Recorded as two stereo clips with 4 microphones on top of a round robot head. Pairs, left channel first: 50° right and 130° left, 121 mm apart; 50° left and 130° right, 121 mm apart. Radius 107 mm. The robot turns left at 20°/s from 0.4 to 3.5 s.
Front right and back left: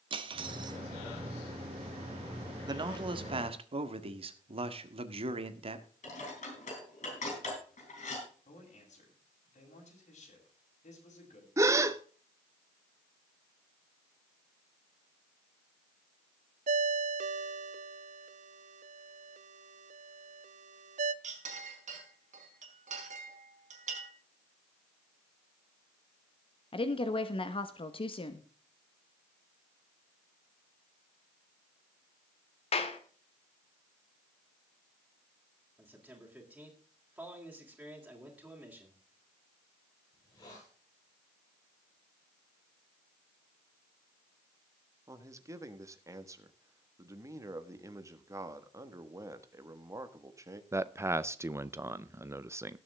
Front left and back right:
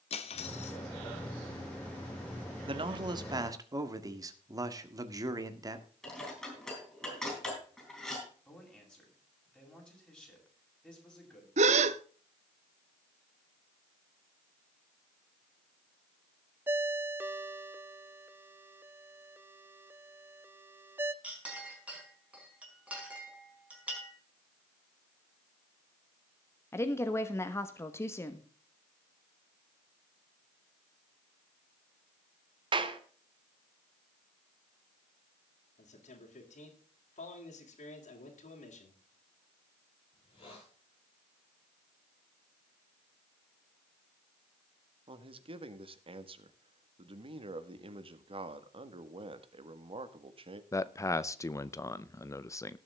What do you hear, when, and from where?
0.1 s cutlery clinking: 85° left, 1.2 m; by 0.8 s 80° left, 1.2 m
2.7 s a man speaking: 175° right, 1.7 m; by 5.9 s 170° left, 1.7 m
6.0 s dishes clattering: 35° right, 8 m
8.4 s a man speaking: 35° right, 7.5 m
11.6 s a gasp: 160° right, 0.7 m
16.7 s a ringtone: 155° left, 0.5 m
21.2 s a clink: 150° left, 4.5 m
26.7 s a woman speaking: 15° right, 1.3 m
32.7 s a clap: 85° right, 1.7 m
35.8 s a man speaking: 50° left, 3 m
40.1 s a hiss: 5° left, 10 m
45.1 s a man speaking: 165° right, 1.6 m
50.7 s a man speaking: 85° left, 0.7 m